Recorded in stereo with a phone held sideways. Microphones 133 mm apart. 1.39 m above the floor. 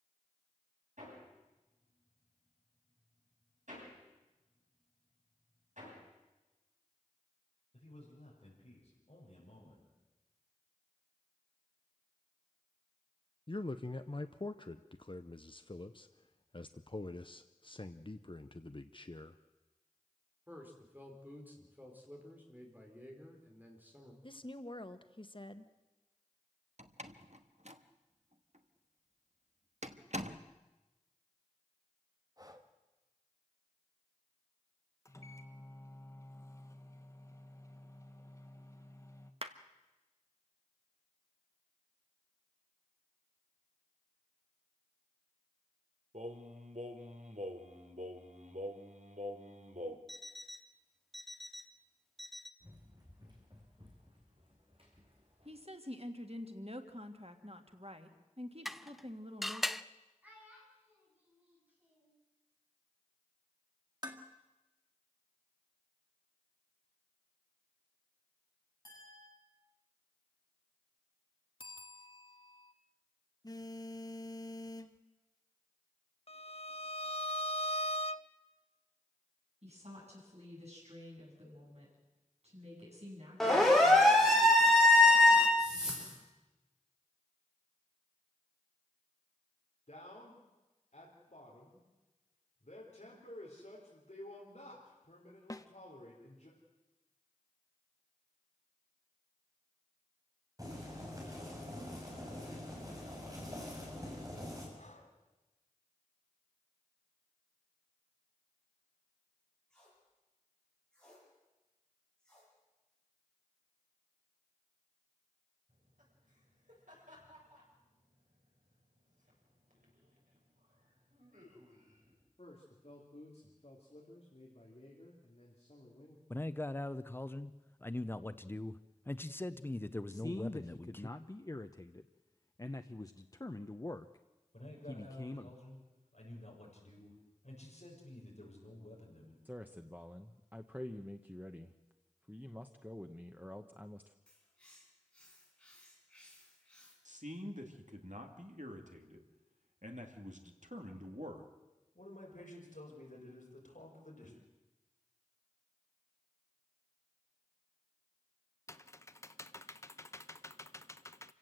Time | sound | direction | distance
1.0 | hammering | 65° right (ahead or behind) | 10 m
7.7 | a man speaking | 50° left (ahead or behind) | 5.5 m
13.5 | a man speaking | 40° left (ahead or behind) | 0.7 m
20.5 | a man speaking | 15° right (ahead or behind) | 4.5 m
24.2 | a woman speaking | 40° left (ahead or behind) | 1.2 m
26.8 | a door slam | 60° right (ahead or behind) | 1.2 m
32.4 | breathing | 30° right (ahead or behind) | 1.5 m
35.0 | a microwave | 20° left (ahead or behind) | 1.5 m
39.4 | a clap | 50° right (ahead or behind) | 1.3 m
46.1 | singing | 70° right (ahead or behind) | 2 m
50.1 | an alarm clock | centre (ahead or behind) | 1.4 m
52.6 | running footsteps | 30° right (ahead or behind) | 5.5 m
55.5 | a woman speaking | 50° right (ahead or behind) | 1.8 m
58.6 | dishes clattering | centre (ahead or behind) | 0.6 m
60.2 | a child speaking | 15° right (ahead or behind) | 9 m
64.0 | dishes clattering | 30° right (ahead or behind) | 1.9 m
68.8 | a clink | 30° left (ahead or behind) | 10 m
71.6 | a bell | 40° left (ahead or behind) | 1.6 m
73.4 | a phone buzzing | 30° left (ahead or behind) | 1.0 m
76.3 | a violin | 50° left (ahead or behind) | 0.6 m
79.6 | a woman speaking | 55° right (ahead or behind) | 10 m
83.4 | a siren | centre (ahead or behind) | 5.5 m
85.6 | a whoosh | 5° right (ahead or behind) | 6 m
89.9 | a man speaking | 60° left (ahead or behind) | 4 m
95.5 | a snare drum | 25° left (ahead or behind) | 0.9 m
100.6 | boiling | 30° right (ahead or behind) | 7 m
104.8 | breathing | 65° left (ahead or behind) | 3.5 m
109.7 | tape being pulled | 5° left (ahead or behind) | 8.5 m
115.7 | laughter | 75° right (ahead or behind) | 8 m
122.4 | a man speaking | 50° left (ahead or behind) | 3 m
126.3 | a man speaking | 15° left (ahead or behind) | 0.7 m
130.1 | a man speaking | 30° left (ahead or behind) | 0.7 m
134.5 | a man speaking | 55° left (ahead or behind) | 6.5 m
139.4 | a man speaking | 15° right (ahead or behind) | 0.9 m
144.3 | a bird | 5° left (ahead or behind) | 4.5 m
147.1 | a man speaking | 70° right (ahead or behind) | 2.5 m
151.9 | a man speaking | 75° left (ahead or behind) | 5.5 m
158.7 | typing on a keyboard | 20° left (ahead or behind) | 0.7 m